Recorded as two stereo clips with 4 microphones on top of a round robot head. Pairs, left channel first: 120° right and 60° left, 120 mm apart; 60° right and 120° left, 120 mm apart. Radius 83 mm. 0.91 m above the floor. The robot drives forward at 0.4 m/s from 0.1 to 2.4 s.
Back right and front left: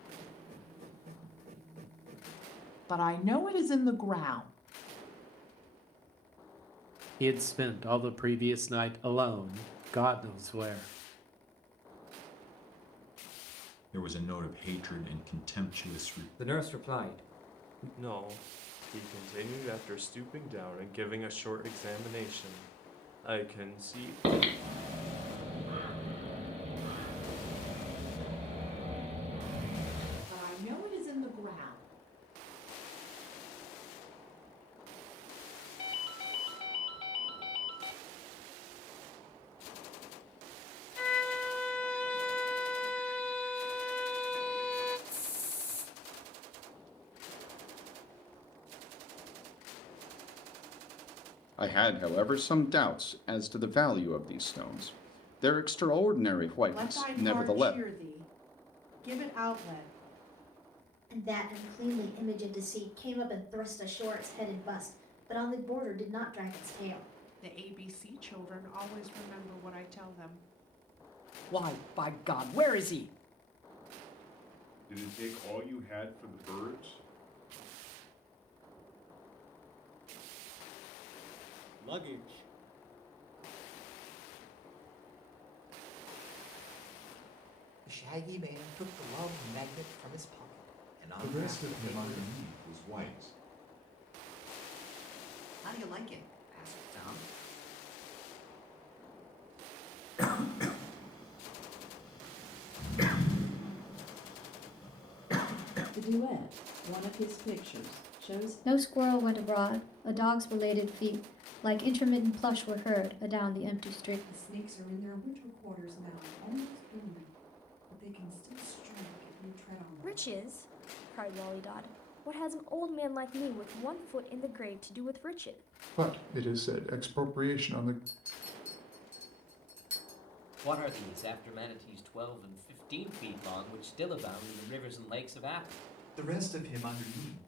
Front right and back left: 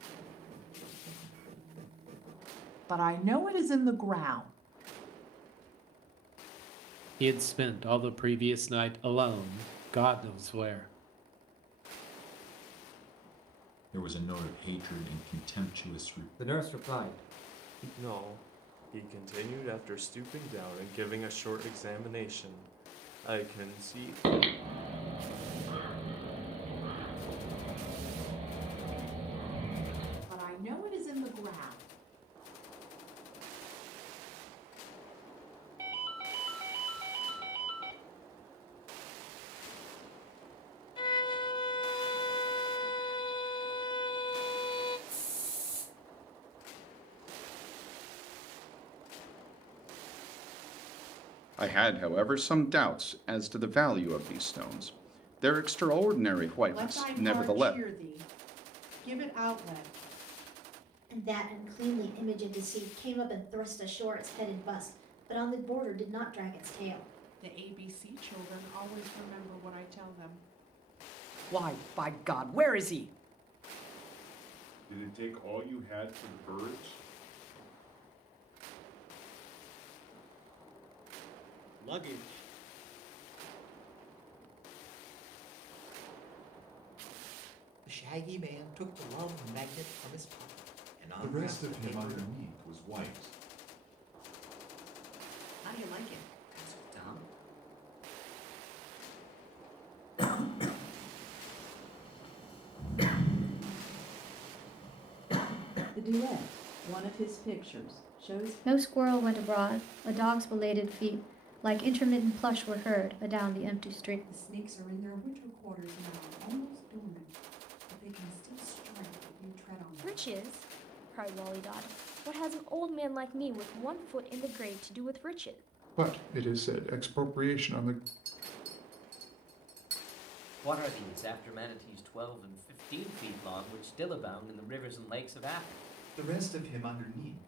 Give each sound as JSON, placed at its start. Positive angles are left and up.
{"t": 2.9, "sound": "a woman speaking", "azimuth_deg": -175, "distance_m": 0.7}
{"t": 7.2, "sound": "a man speaking", "azimuth_deg": 120, "distance_m": 0.6}
{"t": 13.9, "sound": "a man speaking", "azimuth_deg": -80, "distance_m": 1.1}
{"t": 16.4, "sound": "a man speaking", "azimuth_deg": -95, "distance_m": 1.1}
{"t": 18.0, "sound": "a man speaking", "azimuth_deg": 115, "distance_m": 0.8}
{"t": 24.2, "sound": "breathing", "azimuth_deg": 95, "distance_m": 2.5}
{"t": 30.3, "sound": "a woman speaking", "azimuth_deg": 95, "distance_m": 2.5}
{"t": 35.8, "sound": "a ringtone", "azimuth_deg": -170, "distance_m": 1.1}
{"t": 41.0, "sound": "a violin", "azimuth_deg": -45, "distance_m": 0.5}
{"t": 45.1, "sound": "a hiss", "azimuth_deg": 165, "distance_m": 2.0}
{"t": 51.6, "sound": "a man speaking", "azimuth_deg": -155, "distance_m": 0.6}
{"t": 56.7, "sound": "a woman speaking", "azimuth_deg": 130, "distance_m": 1.5}
{"t": 61.1, "sound": "a woman speaking", "azimuth_deg": 125, "distance_m": 3.0}
{"t": 67.4, "sound": "a woman speaking", "azimuth_deg": 155, "distance_m": 1.1}
{"t": 71.5, "sound": "a man speaking", "azimuth_deg": -155, "distance_m": 0.7}
{"t": 74.9, "sound": "a man speaking", "azimuth_deg": 165, "distance_m": 1.7}
{"t": 81.8, "sound": "a man speaking", "azimuth_deg": 105, "distance_m": 0.9}
{"t": 87.9, "sound": "a man speaking", "azimuth_deg": 120, "distance_m": 1.3}
{"t": 91.2, "sound": "a man speaking", "azimuth_deg": 120, "distance_m": 1.2}
{"t": 95.6, "sound": "a man speaking", "azimuth_deg": 155, "distance_m": 1.8}
{"t": 100.2, "sound": "a cough", "azimuth_deg": -75, "distance_m": 1.1}
{"t": 106.0, "sound": "a woman speaking", "azimuth_deg": -155, "distance_m": 0.9}
{"t": 108.7, "sound": "a woman speaking", "azimuth_deg": -160, "distance_m": 0.8}
{"t": 114.3, "sound": "a woman speaking", "azimuth_deg": 100, "distance_m": 2.5}
{"t": 120.0, "sound": "a woman speaking", "azimuth_deg": -165, "distance_m": 0.5}
{"t": 126.0, "sound": "a man speaking", "azimuth_deg": 105, "distance_m": 1.0}
{"t": 128.1, "sound": "a clink", "azimuth_deg": 105, "distance_m": 3.0}
{"t": 130.6, "sound": "a man speaking", "azimuth_deg": -125, "distance_m": 1.0}
{"t": 136.2, "sound": "a man speaking", "azimuth_deg": 140, "distance_m": 3.0}